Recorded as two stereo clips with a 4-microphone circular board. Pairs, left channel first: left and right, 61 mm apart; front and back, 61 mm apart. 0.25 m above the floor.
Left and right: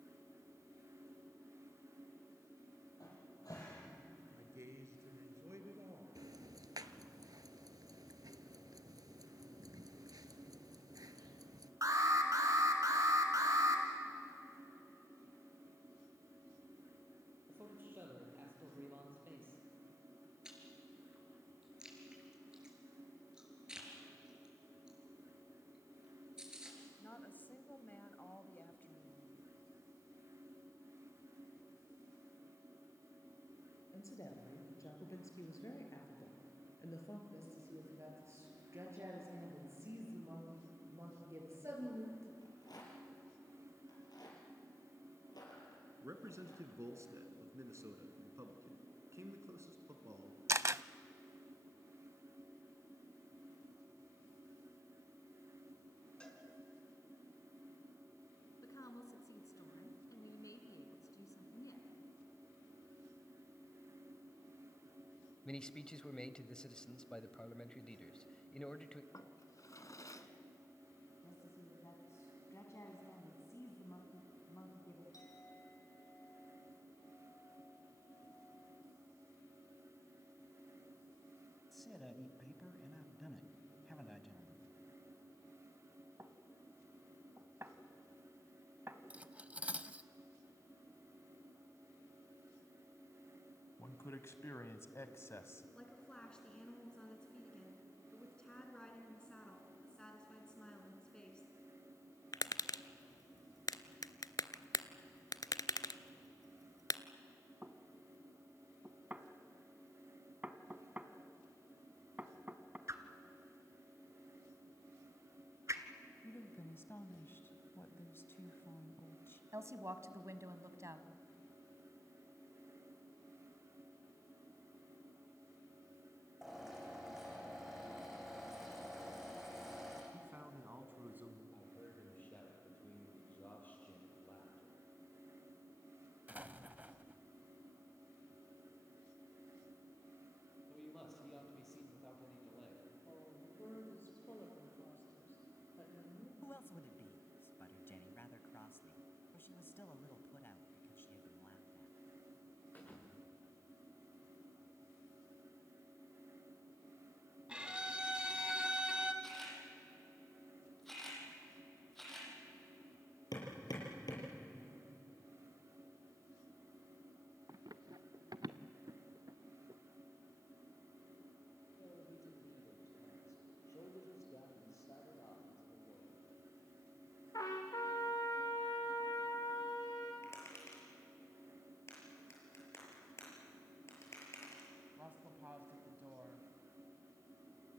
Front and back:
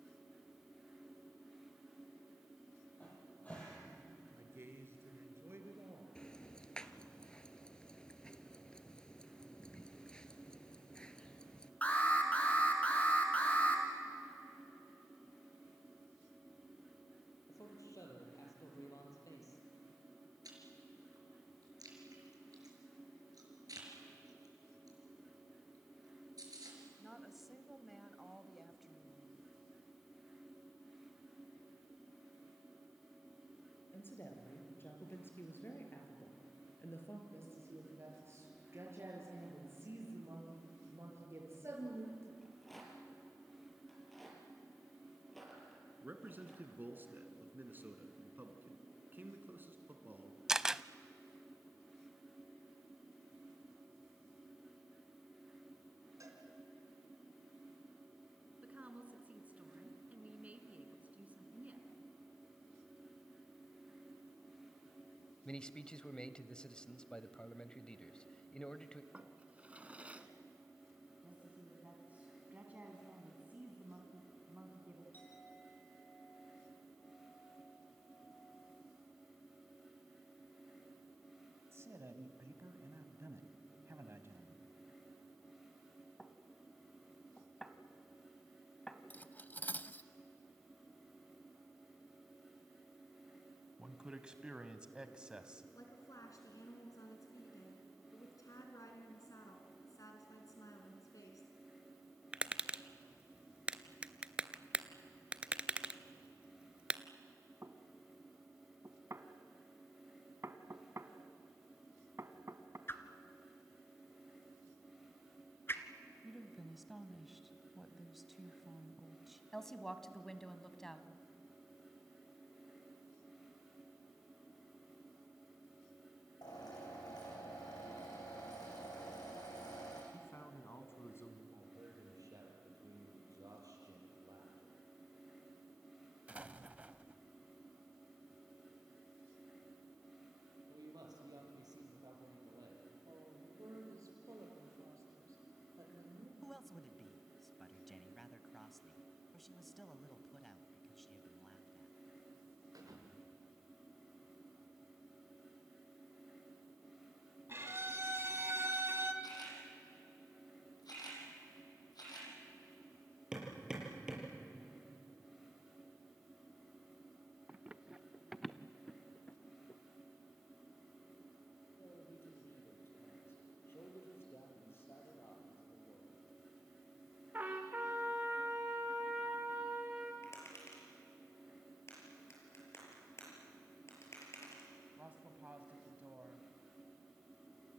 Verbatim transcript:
I gazed and enjoyed it all. The photo shuddered past Vreeland's face. Not a single man all the afternoon. Incidentally, Jakubinski was very affable, and the funk missed he was about to stretch out his hand and seize the monkey, the monkey yet suddenly. Representative Volstead of Minnesota, Republican, came the closest football. Will succeed storming, and we may be able to do something yet. Many speeches were made to the citizens by the parliamentary leaders in order to. Just as he was about to stretch out his hand and seize the monkey, the monkey gave it. Said I'd eat paper, and I've done it, haven't I, gentlemen? One could experience excess. Like a flash, the animal was on its feet again, but with Tad riding in the saddle, a satisfied smile on his face. You'd have been astonished what those two fine old ch- Elsie walked to the window and looked out. Altruism alternative shout between exhaustion and laughter. Well, you must. You ought to be seen without any delay. Oh, the world is full of imposters. Who else would it be? Sputtered Jenny rather crossly, for she was still a little put out because she had been laughed at. Roscoe paused at the door.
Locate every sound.
3.0 s a cupboard door: 65° left, 8.5 m
4.3 s a man speaking: 130° right, 3.5 m
6.2 s ticking: 75° right, 1.1 m
11.8 s an alarm: 65° right, 4 m
17.5 s a man speaking: 35° right, 5.5 m
20.4 s chewing: 170° right, 5.5 m
27.0 s a woman speaking: 95° left, 1.5 m
33.9 s a woman speaking: 55° left, 4.5 m
37.3 s a woman speaking: 135° right, 5 m
42.4 s a rattle: 90° left, 5.5 m
46.0 s a man speaking: 125° right, 2.5 m
50.5 s a camera shutter: 100° right, 0.5 m
56.2 s a cowbell: 165° left, 3 m
58.6 s a woman speaking: 115° left, 2.5 m
65.5 s a man speaking: 40° left, 0.9 m
69.1 s a drawer: 115° left, 1.4 m
71.2 s a woman speaking: 120° left, 2.5 m
75.1 s a clink: 55° left, 6 m
81.7 s a man speaking: straight behind, 2 m
86.2 s knocking: 80° right, 1.4 m
89.1 s cutlery clinking: 35° right, 0.6 m
93.8 s a man speaking: 110° left, 1.2 m
95.8 s a woman speaking: 15° left, 3 m
102.3 s tapping: 110° left, 0.8 m
107.6 s knocking: 150° right, 1.4 m
112.9 s a whoosh: 50° right, 1.6 m
116.2 s a woman speaking: 90° left, 1.1 m
119.5 s a woman speaking: 80° right, 1.6 m
126.4 s a drill: 5° right, 7.5 m
130.1 s a man speaking: 35° right, 2.5 m
131.5 s a man speaking: 155° left, 7 m
136.3 s an explosion: 130° right, 0.9 m
140.7 s a man speaking: 175° left, 6.5 m
143.1 s a woman speaking: 150° left, 6.5 m
146.4 s a man speaking: 85° left, 1.2 m
152.7 s a thud: 155° left, 5.5 m
157.5 s a violin: 155° right, 2 m
159.2 s a camera shutter: 5° left, 7 m
163.3 s hammering: 100° left, 5.5 m
167.5 s running footsteps: 115° right, 1.2 m; by 169.8 s 55° right, 1.3 m
171.8 s a man speaking: 50° left, 5.5 m
177.3 s a trumpet: 115° left, 3.5 m
180.2 s tapping: 45° left, 6 m
185.0 s a woman speaking: 130° right, 1.5 m